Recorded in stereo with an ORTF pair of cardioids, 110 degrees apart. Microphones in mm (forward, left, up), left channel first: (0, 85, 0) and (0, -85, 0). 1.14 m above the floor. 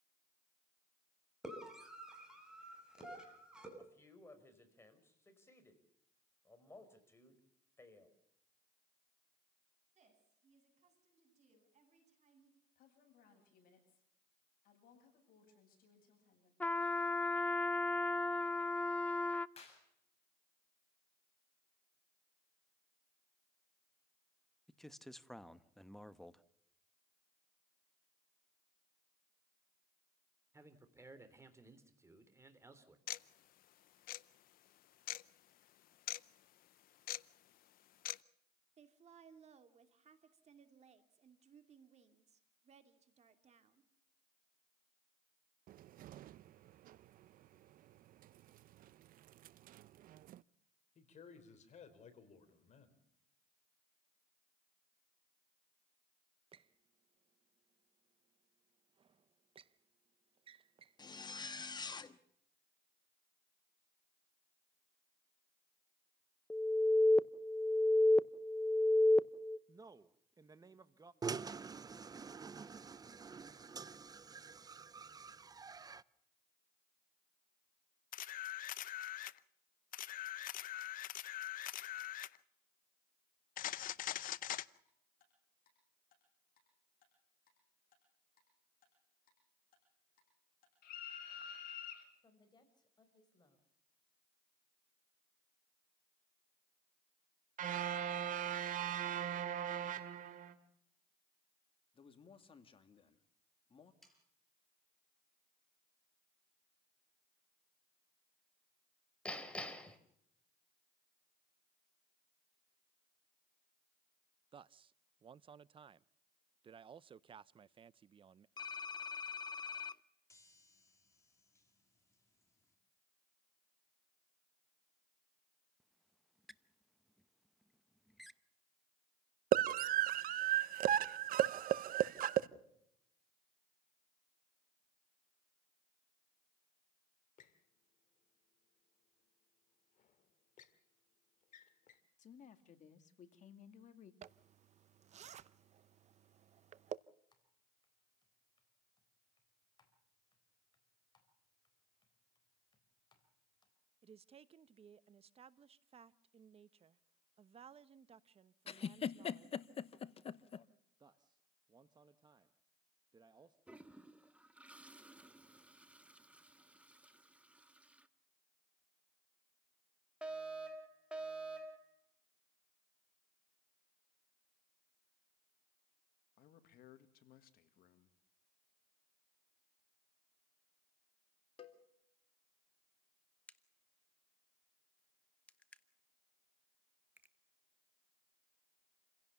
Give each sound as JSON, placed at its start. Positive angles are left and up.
{"t": 1.4, "sound": "a scream", "azimuth_deg": -5, "distance_m": 6.5}
{"t": 3.8, "sound": "a man speaking", "azimuth_deg": 15, "distance_m": 5.0}
{"t": 9.9, "sound": "a woman speaking", "azimuth_deg": -45, "distance_m": 10.0}
{"t": 12.8, "sound": "a woman speaking", "azimuth_deg": 60, "distance_m": 9.0}
{"t": 16.6, "sound": "a trumpet", "azimuth_deg": 10, "distance_m": 0.6}
{"t": 19.6, "sound": "a clap", "azimuth_deg": 40, "distance_m": 8.0}
{"t": 24.7, "sound": "a man speaking", "azimuth_deg": 0, "distance_m": 1.1}
{"t": 30.5, "sound": "a man speaking", "azimuth_deg": -15, "distance_m": 3.5}
{"t": 33.1, "sound": "ticking", "azimuth_deg": 65, "distance_m": 0.6}
{"t": 38.8, "sound": "a woman speaking", "azimuth_deg": -45, "distance_m": 2.5}
{"t": 45.7, "sound": "a cupboard door", "azimuth_deg": -60, "distance_m": 0.5}
{"t": 51.0, "sound": "a man speaking", "azimuth_deg": 45, "distance_m": 4.0}
{"t": 56.5, "sound": "a squeak", "azimuth_deg": -35, "distance_m": 0.7}
{"t": 61.0, "sound": "a zipper", "azimuth_deg": 25, "distance_m": 1.1}
{"t": 66.5, "sound": "an alarm", "azimuth_deg": 5, "distance_m": 0.7}
{"t": 69.7, "sound": "a man speaking", "azimuth_deg": -25, "distance_m": 1.3}
{"t": 71.2, "sound": "a drill", "azimuth_deg": -25, "distance_m": 0.6}
{"t": 78.1, "sound": "a camera shutter", "azimuth_deg": 60, "distance_m": 0.7}
{"t": 84.8, "sound": "ticking", "azimuth_deg": 65, "distance_m": 9.5}
{"t": 90.8, "sound": "a scream", "azimuth_deg": 70, "distance_m": 7.5}
{"t": 92.2, "sound": "a woman speaking", "azimuth_deg": 25, "distance_m": 5.0}
{"t": 97.6, "sound": "a car horn", "azimuth_deg": -55, "distance_m": 2.5}
{"t": 101.9, "sound": "a man speaking", "azimuth_deg": 35, "distance_m": 2.5}
{"t": 104.0, "sound": "sawing", "azimuth_deg": 0, "distance_m": 6.0}
{"t": 109.2, "sound": "hammering", "azimuth_deg": 5, "distance_m": 2.5}
{"t": 114.5, "sound": "a man speaking", "azimuth_deg": -35, "distance_m": 0.5}
{"t": 118.6, "sound": "typing on a keyboard", "azimuth_deg": 25, "distance_m": 0.7}
{"t": 120.3, "sound": "a chime", "azimuth_deg": 20, "distance_m": 3.0}
{"t": 125.8, "sound": "a squeak", "azimuth_deg": 0, "distance_m": 0.7}
{"t": 129.5, "sound": "a scream", "azimuth_deg": -65, "distance_m": 1.1}
{"t": 137.4, "sound": "a squeak", "azimuth_deg": 55, "distance_m": 1.9}
{"t": 142.2, "sound": "a woman speaking", "azimuth_deg": 50, "distance_m": 2.0}
{"t": 144.2, "sound": "a zipper", "azimuth_deg": -45, "distance_m": 0.7}
{"t": 147.3, "sound": "typing on a keyboard", "azimuth_deg": 25, "distance_m": 4.0}
{"t": 154.0, "sound": "a woman speaking", "azimuth_deg": -40, "distance_m": 0.9}
{"t": 158.7, "sound": "a giggle", "azimuth_deg": 40, "distance_m": 0.9}
{"t": 161.0, "sound": "a man speaking", "azimuth_deg": -25, "distance_m": 1.1}
{"t": 163.7, "sound": "a toilet flushing", "azimuth_deg": -10, "distance_m": 1.2}
{"t": 170.2, "sound": "a fire alarm", "azimuth_deg": -5, "distance_m": 5.0}
{"t": 176.4, "sound": "a man speaking", "azimuth_deg": 70, "distance_m": 1.8}
{"t": 181.6, "sound": "a cowbell", "azimuth_deg": 35, "distance_m": 2.5}
{"t": 183.5, "sound": "a crack", "azimuth_deg": 5, "distance_m": 1.0}
{"t": 187.2, "sound": "a finger snap", "azimuth_deg": -15, "distance_m": 1.5}